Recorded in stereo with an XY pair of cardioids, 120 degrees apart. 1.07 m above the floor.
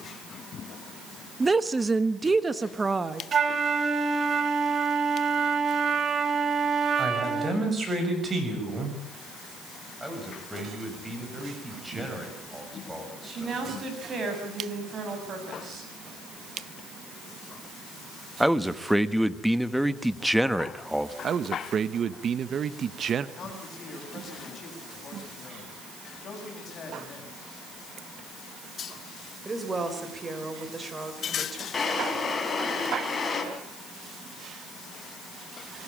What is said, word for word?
This is indeed a surprise. I have demonstrated to you. I was afraid you would be the very degenerate Oswald. She now stood fair for his infernal purpose. I was afraid you had been a very degenerate Oswald. I was afraid you had been a very degenerate. It is well, said Piero with a shrug and a turn.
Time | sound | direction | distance
1.4 | a woman speaking | 20° right | 1.3 m
3.3 | a flute | 35° right | 1.9 m
7.0 | a man speaking | 25° right | 6.5 m
10.0 | a man speaking | 5° right | 7 m
13.3 | a woman speaking | 40° right | 7 m
18.4 | a man speaking | straight ahead | 1.2 m
21.2 | a man speaking | 45° right | 0.9 m
23.4 | a man speaking | 45° left | 8.5 m
29.4 | a woman speaking | 20° right | 4 m
31.7 | a drawer | 30° left | 3.5 m